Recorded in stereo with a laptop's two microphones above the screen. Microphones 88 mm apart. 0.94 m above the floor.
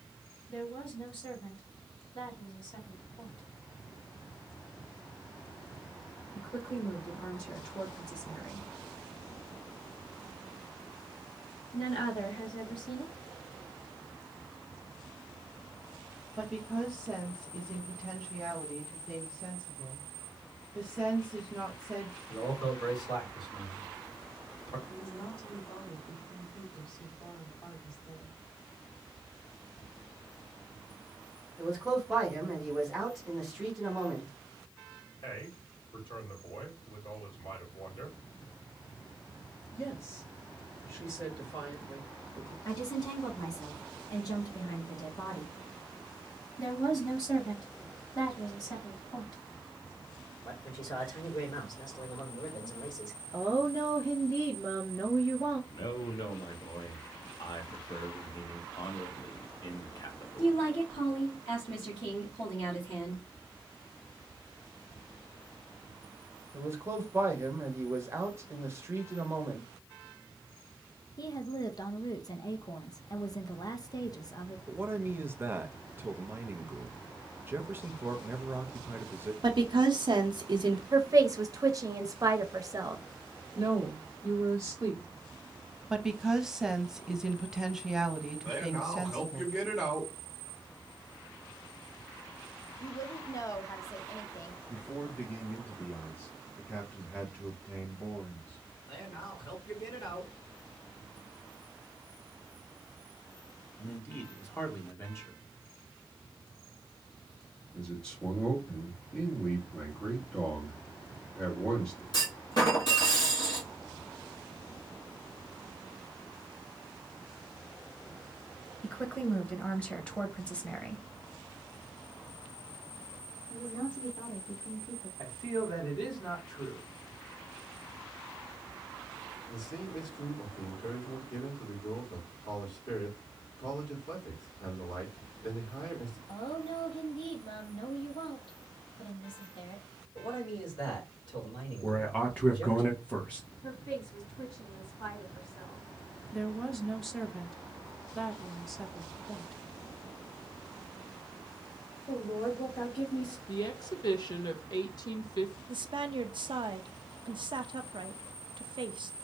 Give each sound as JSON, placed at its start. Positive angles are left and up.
{"t": 0.5, "sound": "a woman speaking", "side_deg": 70, "distance_m": 2.0}
{"t": 6.3, "sound": "a woman speaking", "side_deg": 45, "distance_m": 1.3}
{"t": 11.7, "sound": "a woman speaking", "side_deg": 60, "distance_m": 1.4}
{"t": 16.4, "sound": "a woman speaking", "side_deg": -15, "distance_m": 1.0}
{"t": 22.3, "sound": "a man speaking", "side_deg": 60, "distance_m": 2.0}
{"t": 24.9, "sound": "a woman speaking", "side_deg": 65, "distance_m": 2.5}
{"t": 31.6, "sound": "a man speaking", "side_deg": -5, "distance_m": 1.7}
{"t": 35.2, "sound": "a man speaking", "side_deg": 70, "distance_m": 2.0}
{"t": 39.7, "sound": "a woman speaking", "side_deg": 35, "distance_m": 1.8}
{"t": 42.6, "sound": "a woman speaking", "side_deg": 45, "distance_m": 1.2}
{"t": 46.6, "sound": "a woman speaking", "side_deg": 45, "distance_m": 2.0}
{"t": 50.5, "sound": "a man speaking", "side_deg": 65, "distance_m": 2.0}
{"t": 53.3, "sound": "a woman speaking", "side_deg": 30, "distance_m": 1.2}
{"t": 55.7, "sound": "a man speaking", "side_deg": 50, "distance_m": 1.0}
{"t": 60.4, "sound": "a woman speaking", "side_deg": 60, "distance_m": 1.8}
{"t": 66.5, "sound": "a man speaking", "side_deg": -30, "distance_m": 0.9}
{"t": 71.2, "sound": "a woman speaking", "side_deg": 45, "distance_m": 0.6}
{"t": 74.7, "sound": "a man speaking", "side_deg": -25, "distance_m": 0.5}
{"t": 79.4, "sound": "a woman speaking", "side_deg": -60, "distance_m": 0.8}
{"t": 80.9, "sound": "a woman speaking", "side_deg": -40, "distance_m": 0.8}
{"t": 83.5, "sound": "a woman speaking", "side_deg": -45, "distance_m": 0.9}
{"t": 85.9, "sound": "a woman speaking", "side_deg": -5, "distance_m": 0.8}
{"t": 88.4, "sound": "a man speaking", "side_deg": -5, "distance_m": 1.5}
{"t": 92.8, "sound": "a woman speaking", "side_deg": 35, "distance_m": 0.6}
{"t": 94.7, "sound": "a man speaking", "side_deg": 20, "distance_m": 0.8}
{"t": 98.9, "sound": "a man speaking", "side_deg": 55, "distance_m": 1.9}
{"t": 103.8, "sound": "a man speaking", "side_deg": 30, "distance_m": 1.0}
{"t": 107.7, "sound": "a man speaking", "side_deg": 5, "distance_m": 1.3}
{"t": 112.1, "sound": "a clunk", "side_deg": 55, "distance_m": 1.9}
{"t": 118.8, "sound": "a woman speaking", "side_deg": 15, "distance_m": 1.0}
{"t": 123.5, "sound": "a woman speaking", "side_deg": 70, "distance_m": 2.0}
{"t": 125.2, "sound": "a man speaking", "side_deg": 60, "distance_m": 1.9}
{"t": 129.5, "sound": "a man speaking", "side_deg": 60, "distance_m": 2.0}
{"t": 136.3, "sound": "a woman speaking", "side_deg": 70, "distance_m": 1.1}
{"t": 140.2, "sound": "a man speaking", "side_deg": 60, "distance_m": 2.5}
{"t": 141.8, "sound": "a man speaking", "side_deg": 15, "distance_m": 0.9}
{"t": 143.6, "sound": "a woman speaking", "side_deg": 60, "distance_m": 2.5}
{"t": 146.3, "sound": "a woman speaking", "side_deg": 0, "distance_m": 0.5}
{"t": 152.1, "sound": "a woman speaking", "side_deg": 70, "distance_m": 1.9}
{"t": 153.5, "sound": "a woman speaking", "side_deg": 50, "distance_m": 0.6}
{"t": 155.7, "sound": "a woman speaking", "side_deg": -65, "distance_m": 0.5}